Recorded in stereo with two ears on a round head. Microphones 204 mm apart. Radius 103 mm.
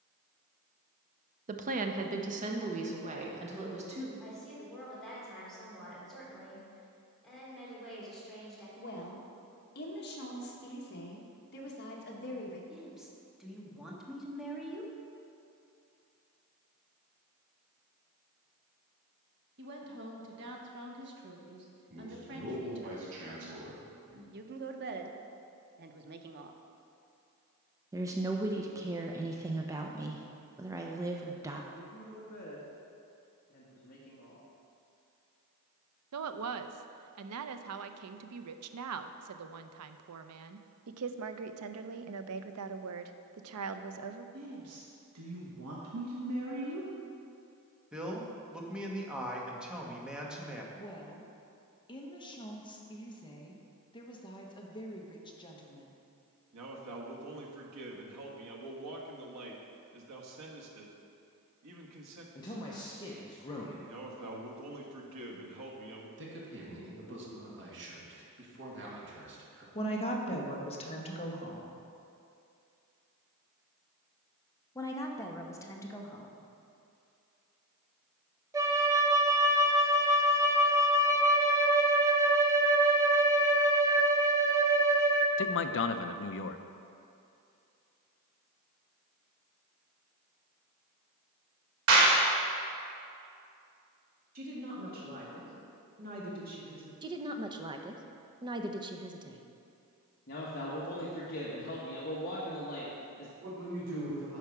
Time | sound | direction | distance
1.5 | a woman speaking | 35° right (ahead or behind) | 0.6 m
4.2 | a woman speaking | 5° left (ahead or behind) | 3 m
8.8 | a woman speaking | 50° left (ahead or behind) | 1.5 m
12.7 | a woman speaking | centre (ahead or behind) | 1.5 m
19.6 | a woman speaking | 55° right (ahead or behind) | 1.3 m
21.9 | a man speaking | 55° right (ahead or behind) | 3.5 m
24.3 | a woman speaking | 45° right (ahead or behind) | 0.7 m
27.9 | a woman speaking | 15° right (ahead or behind) | 0.5 m
31.7 | a woman speaking | 40° left (ahead or behind) | 1.5 m
36.1 | a woman speaking | 75° right (ahead or behind) | 0.6 m
40.9 | a woman speaking | 70° right (ahead or behind) | 0.6 m
44.3 | a woman speaking | 75° right (ahead or behind) | 1.1 m
47.9 | a man speaking | 5° right (ahead or behind) | 1.3 m
50.7 | a woman speaking | 20° left (ahead or behind) | 1.0 m
56.5 | a man speaking | 80° right | 1.5 m
62.4 | a man speaking | 20° left (ahead or behind) | 0.9 m
63.9 | a man speaking | 85° right | 1.5 m
66.2 | a man speaking | 55° right (ahead or behind) | 2 m
69.8 | a woman speaking | 30° left (ahead or behind) | 1.2 m
74.8 | a woman speaking | 15° left (ahead or behind) | 0.9 m
78.5 | a flute | 15° right (ahead or behind) | 0.7 m
85.4 | a man speaking | 60° left (ahead or behind) | 0.5 m
91.9 | a clap | 65° right (ahead or behind) | 3 m
94.3 | a woman speaking | 40° right (ahead or behind) | 2.0 m
97.0 | a woman speaking | 20° right (ahead or behind) | 0.7 m
100.3 | a man speaking | 45° left (ahead or behind) | 1.2 m
103.4 | a man speaking | 65° right (ahead or behind) | 3 m